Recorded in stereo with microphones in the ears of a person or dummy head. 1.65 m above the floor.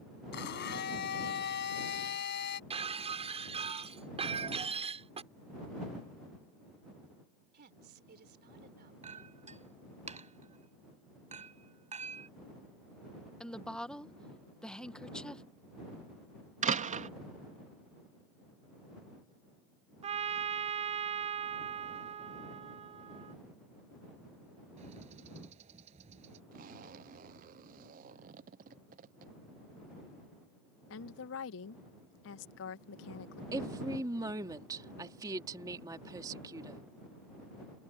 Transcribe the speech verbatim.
Hence, it is not enough. And the bottle, the handkerchief. And the writing? Asked Garth mechanically. Every moment I feared to meet my persecutor.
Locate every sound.
0.3 s a blender: 60° left (ahead or behind)
2.7 s breaking glass: 30° right (ahead or behind)
7.5 s a woman speaking: 50° right (ahead or behind)
9.0 s a clink: 35° right (ahead or behind)
13.4 s a woman speaking: 5° left (ahead or behind)
16.6 s a door slam: 35° right (ahead or behind)
20.0 s a trumpet: 35° right (ahead or behind)
24.8 s a bird: 40° right (ahead or behind)
26.5 s a zipper: 50° right (ahead or behind)
30.9 s a woman speaking: 75° left (ahead or behind)
33.5 s a woman speaking: 20° right (ahead or behind)